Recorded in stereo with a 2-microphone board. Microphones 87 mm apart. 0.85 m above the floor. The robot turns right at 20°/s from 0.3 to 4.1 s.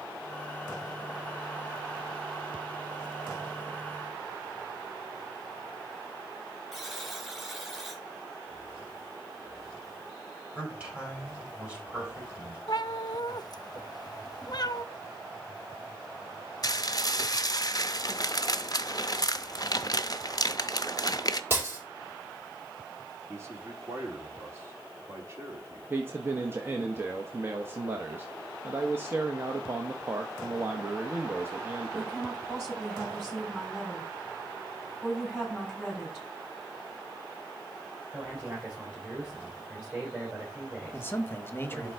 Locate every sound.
6.7 s a buzzer: centre (ahead or behind), 3.5 m
10.6 s a man speaking: 15° right (ahead or behind), 4.5 m
12.7 s a cat meowing: 50° left (ahead or behind), 0.6 m
16.6 s dishes clattering: 45° left (ahead or behind), 0.6 m
21.5 s breaking glass: 25° right (ahead or behind), 5 m
23.3 s a man speaking: 30° right (ahead or behind), 2.0 m
25.9 s a man speaking: 25° right (ahead or behind), 1.0 m
31.9 s a woman speaking: 5° right (ahead or behind), 5.5 m
38.1 s a man speaking: 15° right (ahead or behind), 4.5 m
40.9 s a man speaking: 25° left (ahead or behind), 1.1 m